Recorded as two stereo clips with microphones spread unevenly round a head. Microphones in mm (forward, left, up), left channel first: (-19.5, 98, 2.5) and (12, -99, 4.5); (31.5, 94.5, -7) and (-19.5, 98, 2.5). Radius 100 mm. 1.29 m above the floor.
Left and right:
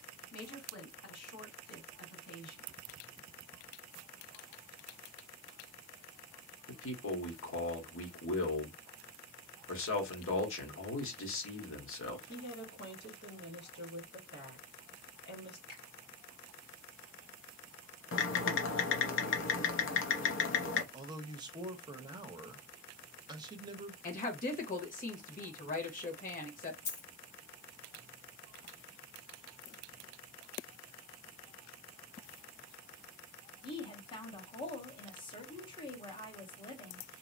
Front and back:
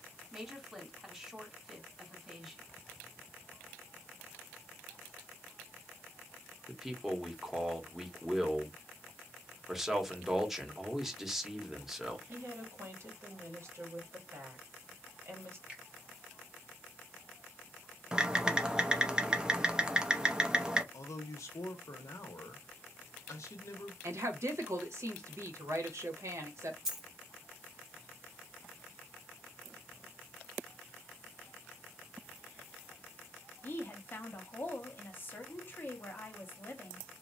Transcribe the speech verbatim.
Major Flint had a short fit of aphasia. The people we called weak-willed or self-indulgent always deceive themselves. He had acquainted the minister with the fact, and Mister Although you swore for an hour, I should never... And how difficult it seems to be to write of Chopin, except... He had found a hole in a certain tree where I was living,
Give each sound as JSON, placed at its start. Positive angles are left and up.
{"t": 0.3, "sound": "a woman speaking", "azimuth_deg": 105, "distance_m": 1.9}
{"t": 6.7, "sound": "a man speaking", "azimuth_deg": 90, "distance_m": 1.0}
{"t": 12.3, "sound": "a woman speaking", "azimuth_deg": 140, "distance_m": 1.7}
{"t": 15.7, "sound": "a finger snap", "azimuth_deg": 110, "distance_m": 1.4}
{"t": 18.1, "sound": "typing on a keyboard", "azimuth_deg": 95, "distance_m": 0.6}
{"t": 20.9, "sound": "a man speaking", "azimuth_deg": -10, "distance_m": 0.6}
{"t": 24.0, "sound": "a woman speaking", "azimuth_deg": 150, "distance_m": 1.1}
{"t": 26.9, "sound": "a dropped coin", "azimuth_deg": 100, "distance_m": 2.0}
{"t": 33.6, "sound": "a woman speaking", "azimuth_deg": 35, "distance_m": 0.9}